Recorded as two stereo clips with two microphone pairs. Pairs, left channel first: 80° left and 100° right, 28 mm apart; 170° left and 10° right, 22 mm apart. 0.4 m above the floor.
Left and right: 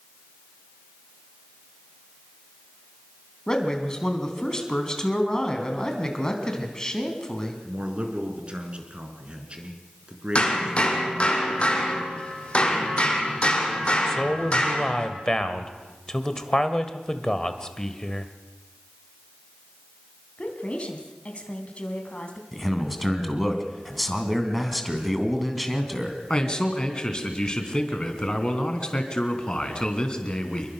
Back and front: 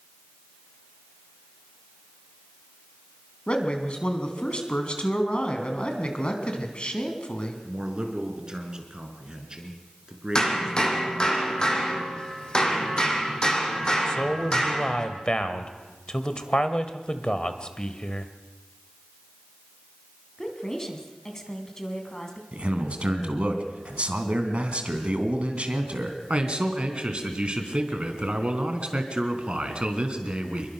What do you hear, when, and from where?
3.5 s a man speaking: 140° left, 4 m
7.6 s a man speaking: 60° right, 4 m
10.3 s hammering: 120° left, 4.5 m
14.1 s a man speaking: 140° left, 1.8 m
20.4 s a woman speaking: 105° left, 4 m
22.5 s a man speaking: 10° right, 3 m
26.3 s a man speaking: 20° left, 3.5 m